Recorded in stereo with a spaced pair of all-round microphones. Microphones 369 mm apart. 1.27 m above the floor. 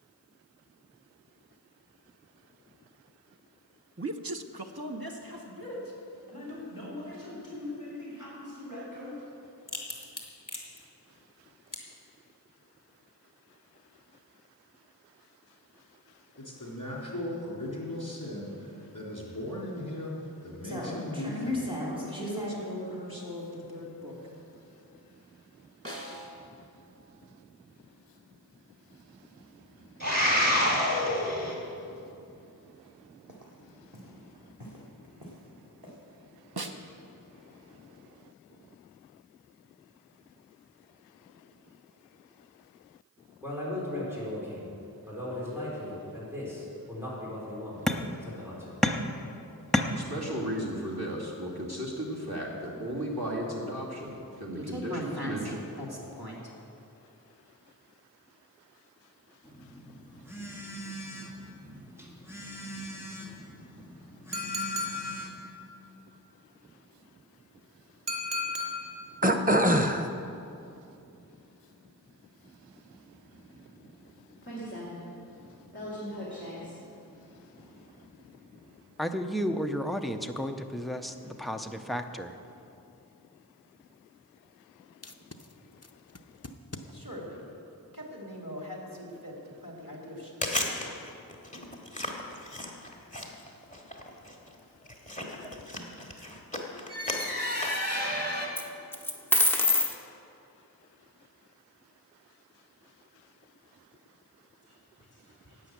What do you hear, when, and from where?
4.0 s a man speaking: 25° right (ahead or behind), 0.5 m; by 9.2 s 55° right (ahead or behind), 7 m
9.7 s a crack: 55° left (ahead or behind), 1.9 m
16.4 s a man speaking: 55° left (ahead or behind), 3.5 m
20.6 s a woman speaking: 15° right (ahead or behind), 3.5 m
22.0 s a woman speaking: 70° right (ahead or behind), 2.5 m
25.9 s a snare drum: 35° right (ahead or behind), 1.9 m
30.0 s a scream: 60° right (ahead or behind), 4 m
33.3 s footsteps: 55° right (ahead or behind), 2 m; by 35.9 s 70° right (ahead or behind), 4.5 m
36.6 s a snare drum: 85° right, 0.8 m
43.4 s a man speaking: 5° right (ahead or behind), 4 m
47.9 s hammering: centre (ahead or behind), 0.8 m
49.9 s a man speaking: 85° right, 2.5 m
54.6 s a woman speaking: 80° right, 2.5 m
59.4 s a phone buzzing: 5° right (ahead or behind), 1.8 m
64.3 s a clink: 40° right (ahead or behind), 1.7 m
69.2 s throat clearing: 25° right (ahead or behind), 0.7 m
74.4 s a woman speaking: 30° left (ahead or behind), 3 m
79.0 s a man speaking: centre (ahead or behind), 0.7 m
85.0 s tape being pulled: 40° left (ahead or behind), 0.7 m
86.9 s a man speaking: 65° right (ahead or behind), 2.5 m
90.4 s chewing: 20° left (ahead or behind), 1.5 m
96.9 s a squeak: 25° right (ahead or behind), 2.0 m
98.6 s a dropped coin: 5° left (ahead or behind), 1.1 m
104.6 s whispering: 30° left (ahead or behind), 3 m